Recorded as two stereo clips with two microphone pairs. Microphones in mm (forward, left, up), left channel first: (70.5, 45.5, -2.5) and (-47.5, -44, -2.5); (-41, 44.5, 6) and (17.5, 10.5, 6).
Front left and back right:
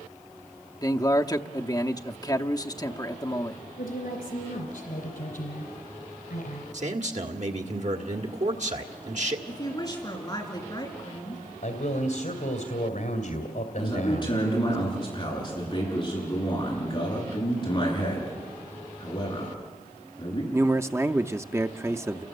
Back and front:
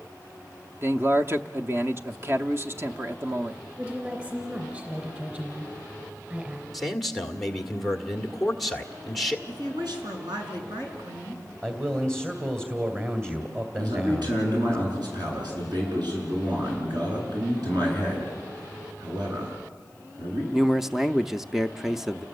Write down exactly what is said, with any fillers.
Danglars took advantage of Caderousse's temper at the moment. Would you like some lunch, Lady Georgina? Sandstone may be converted into quartzite and shit. If you wish for a lively bridegroom, I will in circles go around you, up and down. As I returned to my uncle's palace, the vapors of the wine got up into my head. However, numerous languages bear trace of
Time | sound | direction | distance
0.8 | a man speaking | 5° right | 0.8 m
3.8 | a woman speaking | 35° left | 2.5 m
6.7 | a man speaking | 120° right | 1.7 m
9.5 | a woman speaking | 30° right | 5.5 m
11.6 | a man speaking | 20° left | 2 m
13.8 | a man speaking | 25° right | 9 m
20.5 | a man speaking | 110° right | 0.6 m